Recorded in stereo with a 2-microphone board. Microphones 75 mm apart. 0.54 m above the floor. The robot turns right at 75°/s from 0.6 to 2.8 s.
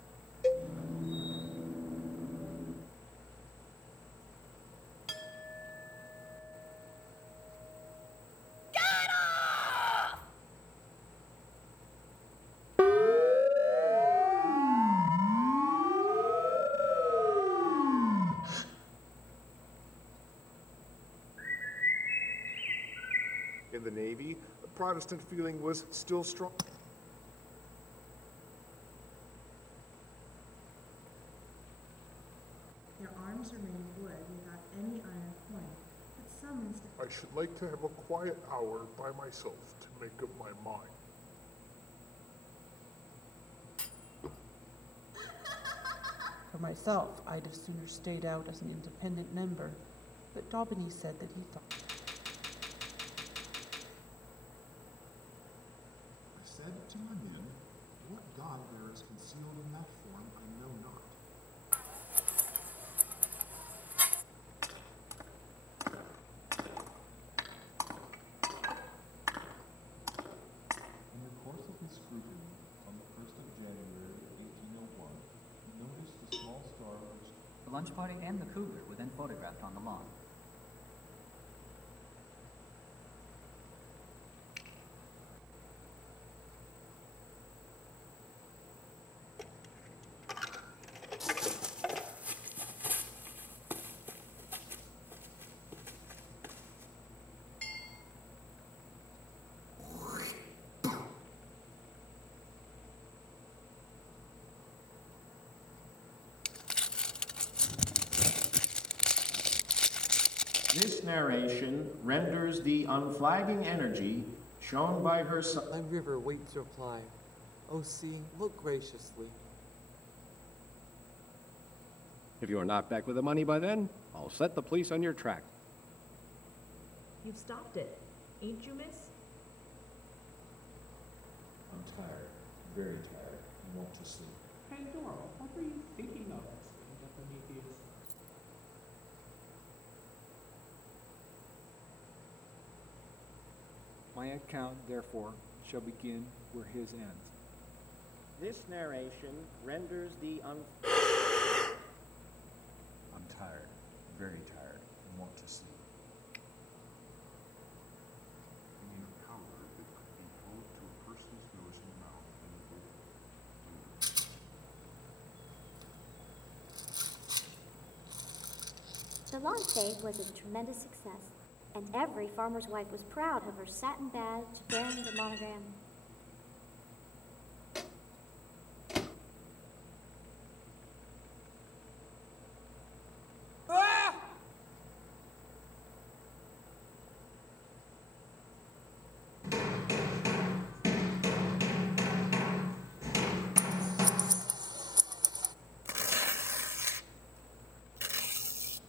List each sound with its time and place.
0.4 s a cowbell: centre (ahead or behind), 0.7 m; by 0.7 s 10° left (ahead or behind), 0.7 m
5.1 s a clink: centre (ahead or behind), 3.5 m
8.7 s a shout: 15° left (ahead or behind), 2.5 m
12.8 s a siren: 20° right (ahead or behind), 2.5 m; by 18.3 s 50° right (ahead or behind), 8.5 m
18.4 s a gasp: 55° right (ahead or behind), 2.5 m
21.4 s a bird: 20° left (ahead or behind), 1.0 m
23.7 s a man speaking: 40° right (ahead or behind), 1.2 m
26.6 s tapping: 85° right, 1.5 m
33.0 s a woman speaking: 15° right (ahead or behind), 8.5 m
37.0 s a man speaking: 50° right (ahead or behind), 2 m
43.8 s a clunk: 15° left (ahead or behind), 0.8 m
45.1 s laughter: 70° right (ahead or behind), 6.5 m
46.5 s a woman speaking: 60° right (ahead or behind), 2 m
51.7 s a gunshot: centre (ahead or behind), 6 m
56.4 s a man speaking: 75° right (ahead or behind), 6 m
61.7 s scissors: 25° right (ahead or behind), 0.6 m
64.6 s chopping: 45° right (ahead or behind), 4.5 m
71.1 s a man speaking: 75° right (ahead or behind), 4 m
76.3 s a cowbell: 5° left (ahead or behind), 1.0 m
77.7 s a man speaking: 40° right (ahead or behind), 4 m
84.5 s a finger snap: 5° right (ahead or behind), 7.5 m
89.4 s a dropped coin: centre (ahead or behind), 3 m
91.2 s running footsteps: 5° right (ahead or behind), 1.3 m; by 96.9 s 35° right (ahead or behind), 5.5 m
97.6 s a bell: 15° left (ahead or behind), 5.5 m
99.8 s throat clearing: 60° right (ahead or behind), 5 m
106.5 s crumpling: 10° left (ahead or behind), 0.7 m
110.7 s a man speaking: 35° right (ahead or behind), 5 m
115.7 s a man speaking: 65° right (ahead or behind), 1.3 m
122.4 s a man speaking: 20° right (ahead or behind), 0.6 m
127.2 s a woman speaking: 30° left (ahead or behind), 2.0 m
131.7 s a man speaking: 80° right, 10 m
134.7 s a woman speaking: 10° right (ahead or behind), 5.5 m
138.0 s keys jangling: 60° right (ahead or behind), 1.4 m
144.1 s a man speaking: 30° right (ahead or behind), 1.4 m
148.4 s a man speaking: 35° right (ahead or behind), 1.2 m
150.8 s breathing: 10° left (ahead or behind), 1.6 m
153.1 s a man speaking: 50° right (ahead or behind), 3 m
156.3 s a finger snap: 20° left (ahead or behind), 0.9 m
158.8 s a man speaking: 50° right (ahead or behind), 5.5 m
164.0 s a rattle: 70° right (ahead or behind), 2.5 m
169.3 s a woman speaking: 30° right (ahead or behind), 2.5 m
174.7 s dishes clattering: 25° left (ahead or behind), 2.5 m
177.8 s a microwave: 5° right (ahead or behind), 0.8 m
183.7 s a scream: 30° right (ahead or behind), 2.5 m
189.4 s hammering: 45° right (ahead or behind), 9 m
193.6 s scissors: 75° right (ahead or behind), 0.7 m
195.8 s tearing paper: 35° right (ahead or behind), 1.1 m